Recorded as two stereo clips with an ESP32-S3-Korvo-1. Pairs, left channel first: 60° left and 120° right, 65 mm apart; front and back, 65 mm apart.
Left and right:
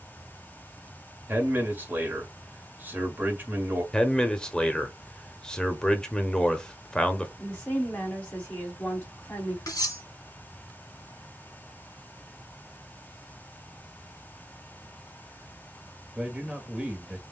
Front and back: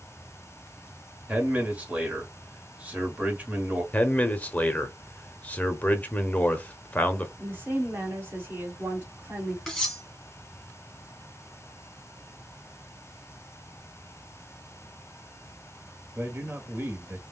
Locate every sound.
1.3 s a man speaking: 135° right, 1.5 m
3.9 s a man speaking: 5° right, 0.8 m
7.4 s a woman speaking: 125° left, 2 m
9.7 s cutlery clinking: 85° left, 1.5 m
16.1 s a man speaking: 175° right, 1.1 m